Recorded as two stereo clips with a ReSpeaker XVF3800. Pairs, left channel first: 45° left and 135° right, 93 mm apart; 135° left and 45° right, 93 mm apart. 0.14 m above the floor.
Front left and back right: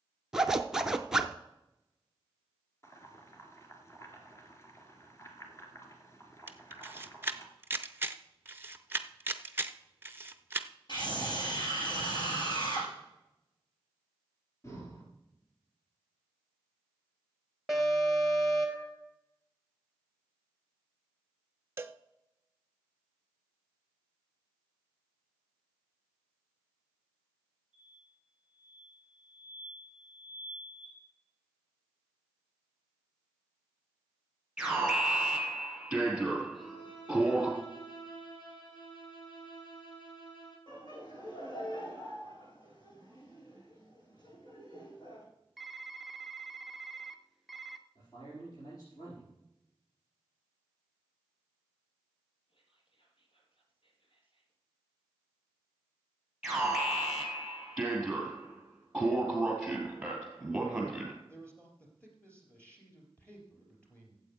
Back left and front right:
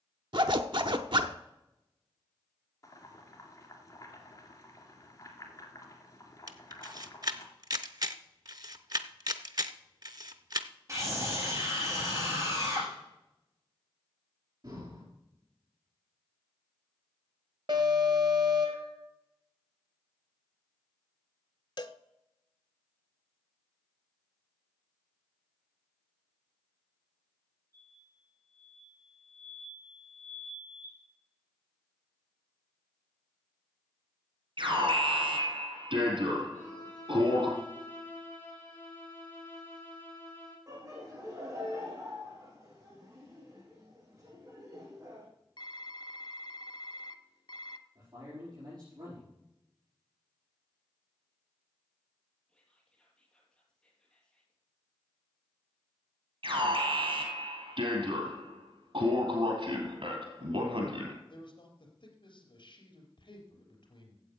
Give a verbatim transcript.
Danger. Cork. The firemen commenced running. Danger. Core corruption at one hundred. There is not the thickness of a sheet of paper between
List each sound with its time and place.
0.3 s a zipper: 50° right, 0.7 m
2.8 s boiling: 100° left, 2 m
6.5 s a camera shutter: 75° right, 0.7 m
10.9 s a scream: 10° left, 8.5 m
14.6 s breathing: 10° right, 3 m
17.7 s an alarm: 50° right, 2 m
21.8 s a cowbell: 165° left, 0.5 m
27.7 s an explosion: 15° left, 6 m
34.6 s an alarm: 50° right, 4 m
36.5 s a violin: 60° left, 5.5 m
40.7 s laughter: 10° left, 8 m
45.6 s typing on a keyboard: 140° left, 0.7 m
48.0 s a man speaking: straight ahead, 6.5 m
52.5 s whispering: 55° left, 3.5 m
56.4 s an alarm: 50° right, 2.5 m
61.3 s a man speaking: 120° left, 3.5 m